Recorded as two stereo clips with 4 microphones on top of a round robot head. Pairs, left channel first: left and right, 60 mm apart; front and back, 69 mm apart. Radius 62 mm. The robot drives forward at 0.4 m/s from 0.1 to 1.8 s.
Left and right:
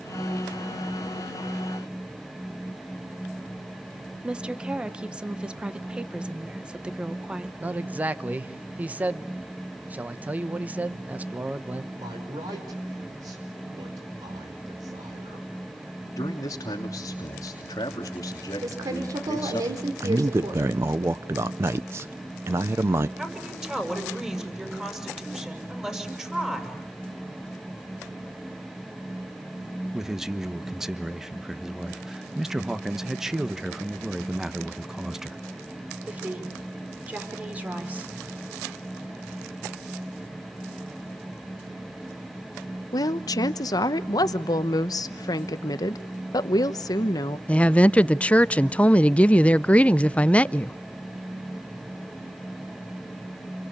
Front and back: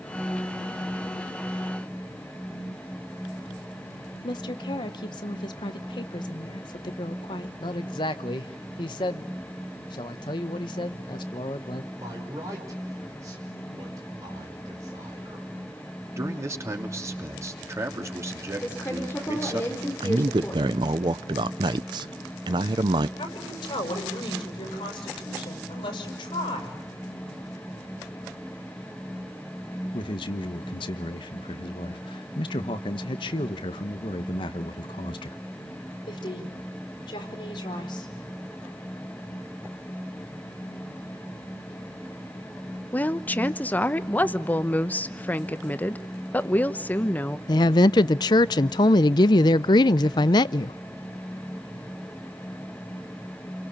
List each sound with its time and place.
4.2 s a woman speaking: 15° right, 1.4 m
7.6 s a man speaking: 25° right, 1.2 m
11.9 s a man speaking: 125° right, 5 m
16.2 s a man speaking: 135° left, 3 m
18.6 s a woman speaking: 65° right, 4 m
20.0 s a man speaking: 150° right, 0.6 m
23.2 s a woman speaking: 15° right, 7 m
29.9 s a man speaking: 5° right, 1.3 m
36.1 s a woman speaking: 25° right, 4.5 m
42.9 s a woman speaking: 70° left, 1.0 m
47.5 s a woman speaking: 20° left, 0.5 m